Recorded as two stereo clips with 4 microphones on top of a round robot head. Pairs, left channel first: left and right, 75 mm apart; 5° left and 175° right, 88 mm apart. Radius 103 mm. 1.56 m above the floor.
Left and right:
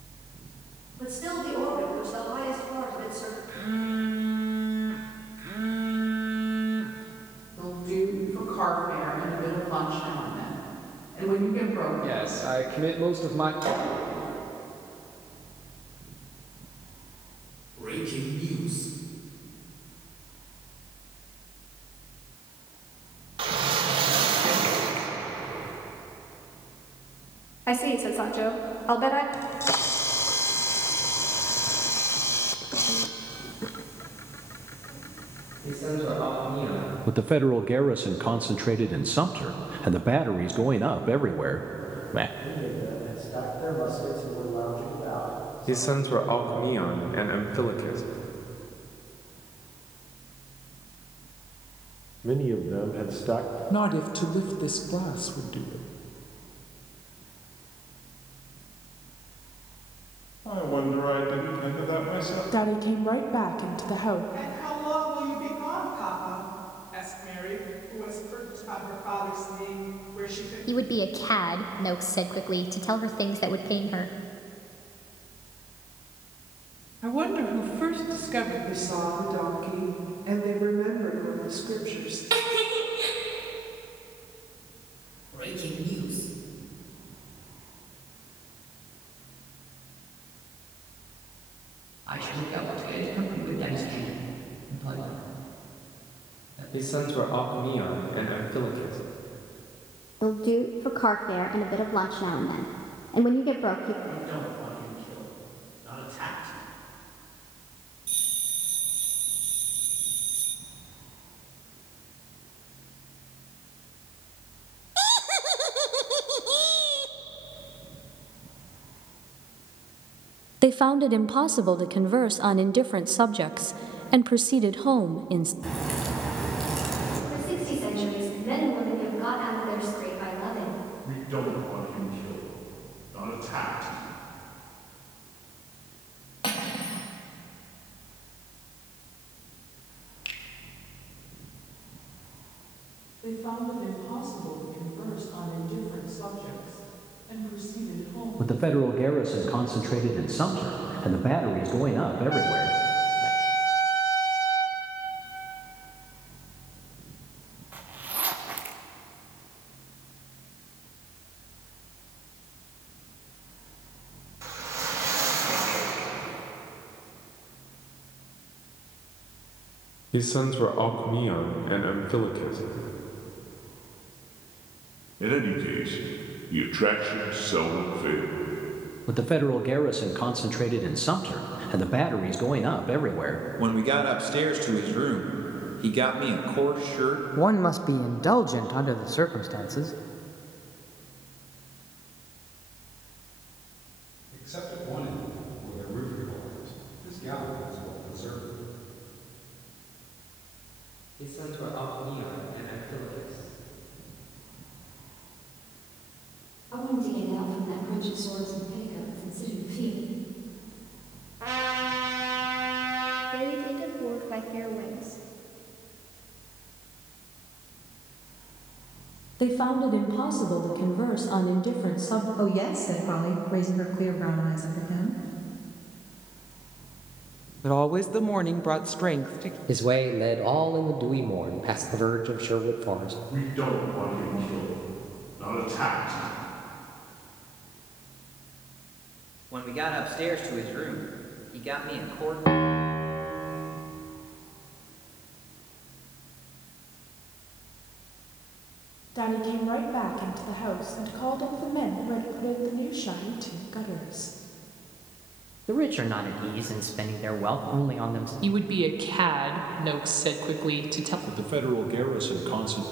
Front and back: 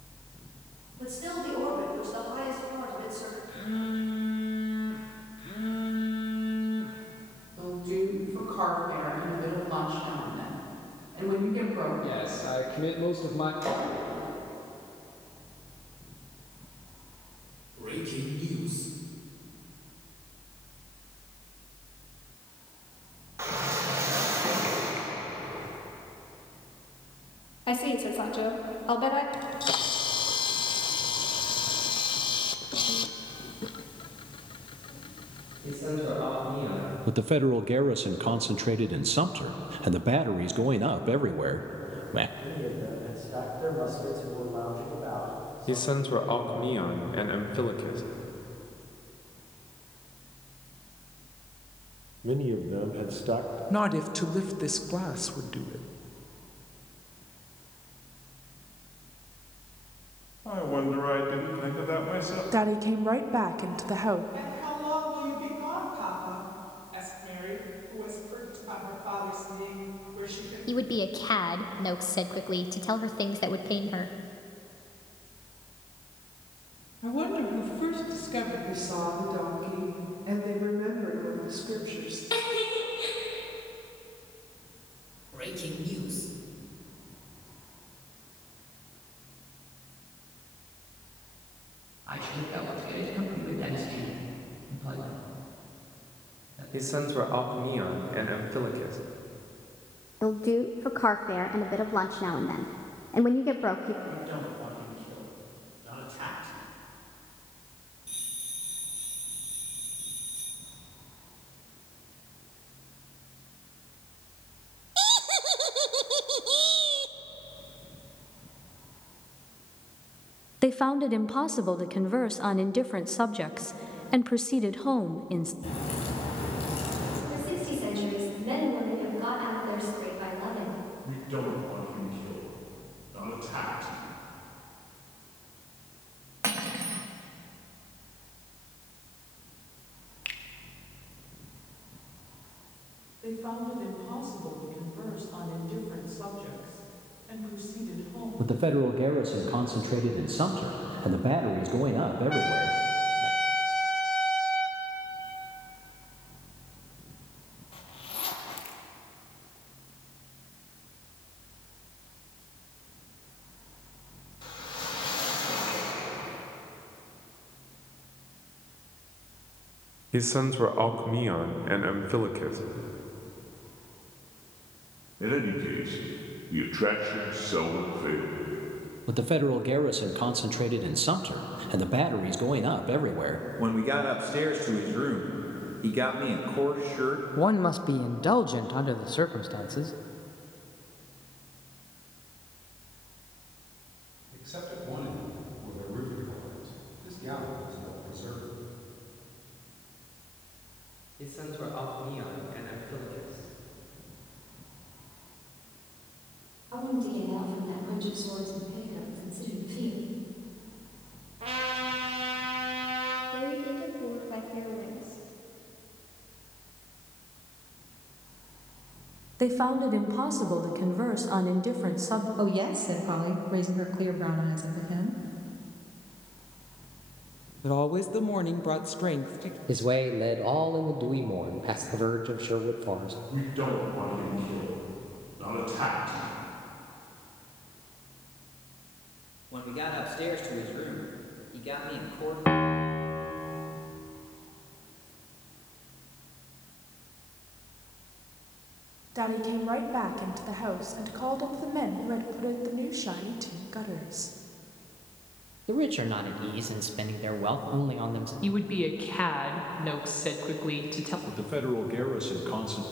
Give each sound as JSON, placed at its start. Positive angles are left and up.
{"t": 1.0, "sound": "a woman speaking", "azimuth_deg": -160, "distance_m": 9.5}
{"t": 3.5, "sound": "a phone buzzing", "azimuth_deg": -40, "distance_m": 1.7}
{"t": 7.6, "sound": "a woman speaking", "azimuth_deg": 155, "distance_m": 9.5}
{"t": 12.0, "sound": "a man speaking", "azimuth_deg": -25, "distance_m": 1.5}
{"t": 13.6, "sound": "a door slam", "azimuth_deg": -110, "distance_m": 5.5}
{"t": 17.8, "sound": "a man speaking", "azimuth_deg": -170, "distance_m": 7.5}
{"t": 23.4, "sound": "a whoosh", "azimuth_deg": -105, "distance_m": 1.0}
{"t": 27.7, "sound": "a woman speaking", "azimuth_deg": 30, "distance_m": 3.0}
{"t": 29.3, "sound": "a camera shutter", "azimuth_deg": 35, "distance_m": 0.5}
{"t": 35.6, "sound": "a man speaking", "azimuth_deg": -155, "distance_m": 6.0}
{"t": 37.1, "sound": "a man speaking", "azimuth_deg": -165, "distance_m": 0.6}
{"t": 42.4, "sound": "a man speaking", "azimuth_deg": 135, "distance_m": 8.5}
{"t": 45.7, "sound": "a man speaking", "azimuth_deg": 40, "distance_m": 1.7}
{"t": 52.2, "sound": "a man speaking", "azimuth_deg": -175, "distance_m": 1.2}
{"t": 53.7, "sound": "a woman speaking", "azimuth_deg": 90, "distance_m": 1.3}
{"t": 60.5, "sound": "a man speaking", "azimuth_deg": 70, "distance_m": 3.0}
{"t": 62.5, "sound": "a woman speaking", "azimuth_deg": 130, "distance_m": 0.9}
{"t": 64.3, "sound": "a woman speaking", "azimuth_deg": 165, "distance_m": 5.5}
{"t": 70.7, "sound": "a woman speaking", "azimuth_deg": 50, "distance_m": 0.9}
{"t": 77.0, "sound": "a woman speaking", "azimuth_deg": -20, "distance_m": 3.0}
{"t": 78.7, "sound": "a woman speaking", "azimuth_deg": -125, "distance_m": 4.0}
{"t": 82.3, "sound": "a giggle", "azimuth_deg": -50, "distance_m": 3.0}
{"t": 85.3, "sound": "a man speaking", "azimuth_deg": 95, "distance_m": 9.0}
{"t": 92.1, "sound": "a man speaking", "azimuth_deg": -110, "distance_m": 9.0}
{"t": 96.7, "sound": "a man speaking", "azimuth_deg": 130, "distance_m": 2.0}
{"t": 100.2, "sound": "a woman speaking", "azimuth_deg": 65, "distance_m": 0.7}
{"t": 104.0, "sound": "a man speaking", "azimuth_deg": -160, "distance_m": 7.0}
{"t": 108.1, "sound": "a bell", "azimuth_deg": -90, "distance_m": 0.5}
{"t": 115.0, "sound": "laughter", "azimuth_deg": -155, "distance_m": 0.5}
{"t": 120.6, "sound": "a woman speaking", "azimuth_deg": -80, "distance_m": 0.6}
{"t": 125.6, "sound": "a crack", "azimuth_deg": 5, "distance_m": 2.5}
{"t": 127.3, "sound": "a woman speaking", "azimuth_deg": 165, "distance_m": 7.5}
{"t": 131.0, "sound": "a man speaking", "azimuth_deg": -150, "distance_m": 8.0}
{"t": 136.4, "sound": "cutlery clinking", "azimuth_deg": 130, "distance_m": 1.3}
{"t": 140.2, "sound": "a finger snap", "azimuth_deg": 80, "distance_m": 1.2}
{"t": 143.2, "sound": "a woman speaking", "azimuth_deg": 120, "distance_m": 8.0}
{"t": 148.4, "sound": "a man speaking", "azimuth_deg": 170, "distance_m": 1.1}
{"t": 152.3, "sound": "a trumpet", "azimuth_deg": 85, "distance_m": 0.7}
{"t": 157.7, "sound": "a zipper", "azimuth_deg": -20, "distance_m": 1.7}
{"t": 164.4, "sound": "a whoosh", "azimuth_deg": -35, "distance_m": 3.0}
{"t": 170.1, "sound": "a man speaking", "azimuth_deg": 120, "distance_m": 1.2}
{"t": 175.2, "sound": "a man speaking", "azimuth_deg": -120, "distance_m": 2.5}
{"t": 179.1, "sound": "a man speaking", "azimuth_deg": 170, "distance_m": 1.0}
{"t": 183.6, "sound": "a man speaking", "azimuth_deg": -105, "distance_m": 1.6}
{"t": 187.4, "sound": "a man speaking", "azimuth_deg": 45, "distance_m": 0.7}
{"t": 194.3, "sound": "a man speaking", "azimuth_deg": 150, "distance_m": 9.0}
{"t": 201.2, "sound": "a man speaking", "azimuth_deg": 80, "distance_m": 4.5}
{"t": 206.7, "sound": "a woman speaking", "azimuth_deg": 150, "distance_m": 8.0}
{"t": 211.4, "sound": "a trumpet", "azimuth_deg": -150, "distance_m": 2.0}
{"t": 213.3, "sound": "a woman speaking", "azimuth_deg": -25, "distance_m": 3.5}
{"t": 219.4, "sound": "a woman speaking", "azimuth_deg": 130, "distance_m": 1.7}
{"t": 222.4, "sound": "a woman speaking", "azimuth_deg": 150, "distance_m": 2.0}
{"t": 227.6, "sound": "a woman speaking", "azimuth_deg": 15, "distance_m": 0.7}
{"t": 229.7, "sound": "a man speaking", "azimuth_deg": -130, "distance_m": 0.8}
{"t": 233.3, "sound": "a man speaking", "azimuth_deg": 165, "distance_m": 6.0}
{"t": 239.5, "sound": "a man speaking", "azimuth_deg": -15, "distance_m": 3.5}
{"t": 242.5, "sound": "a piano", "azimuth_deg": 70, "distance_m": 0.6}
{"t": 249.2, "sound": "a woman speaking", "azimuth_deg": 130, "distance_m": 1.8}
{"t": 255.7, "sound": "a man speaking", "azimuth_deg": -160, "distance_m": 1.2}
{"t": 258.4, "sound": "a woman speaking", "azimuth_deg": -70, "distance_m": 1.6}
{"t": 261.3, "sound": "a man speaking", "azimuth_deg": -90, "distance_m": 2.0}